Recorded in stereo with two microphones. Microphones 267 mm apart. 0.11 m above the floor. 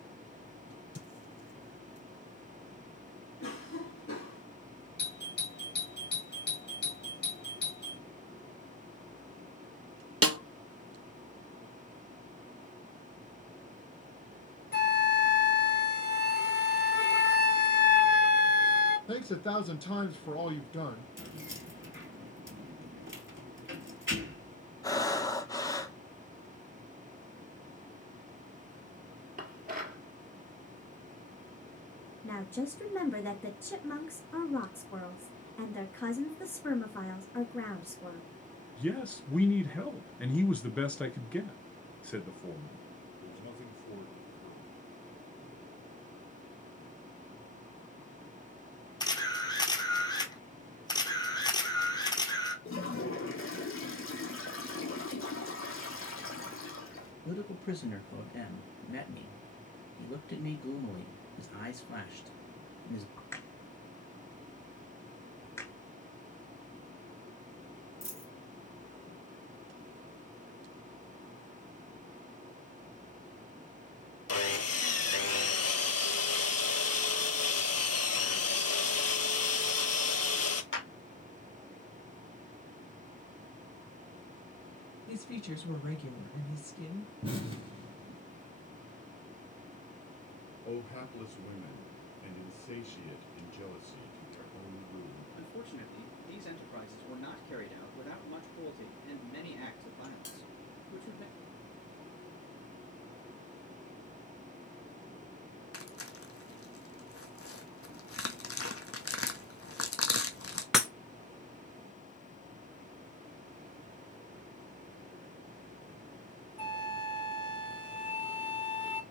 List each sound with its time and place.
0.7 s a crack: 60° left (ahead or behind), 3.5 m
3.4 s a cough: 55° left (ahead or behind), 3 m
5.0 s a doorbell: 40° left (ahead or behind), 2.5 m
10.2 s a snare drum: 60° right (ahead or behind), 0.5 m
14.7 s a flute: 40° left (ahead or behind), 0.5 m
19.1 s a man speaking: 20° left (ahead or behind), 1.3 m
21.2 s keys jangling: 45° right (ahead or behind), 1.4 m
24.8 s breathing: 15° left (ahead or behind), 0.5 m
29.4 s dishes clattering: 35° right (ahead or behind), 1.4 m
32.2 s a woman speaking: 10° left (ahead or behind), 1.2 m
38.8 s a man speaking: 5° left (ahead or behind), 1.1 m
43.2 s a man speaking: 50° left (ahead or behind), 2.5 m
49.0 s a camera shutter: 15° left (ahead or behind), 1.0 m
52.6 s a toilet flushing: 55° left (ahead or behind), 0.9 m
57.2 s a man speaking: 40° left (ahead or behind), 1.8 m
63.2 s a crack: 10° left (ahead or behind), 0.9 m
68.0 s a dropped coin: 80° left, 3 m
74.3 s sawing: 65° left (ahead or behind), 0.6 m
80.7 s a clap: 45° left (ahead or behind), 2.5 m
85.1 s a woman speaking: 65° left (ahead or behind), 3.5 m
87.2 s an explosion: 20° right (ahead or behind), 1.9 m
90.7 s a man speaking: 25° left (ahead or behind), 2.5 m
95.3 s a man speaking: 55° left (ahead or behind), 3 m
100.2 s a bell: 45° left (ahead or behind), 1.7 m
105.7 s tearing paper: 60° left (ahead or behind), 0.9 m
110.7 s breaking glass: centre (ahead or behind), 1.0 m
116.6 s a flute: 20° left (ahead or behind), 0.7 m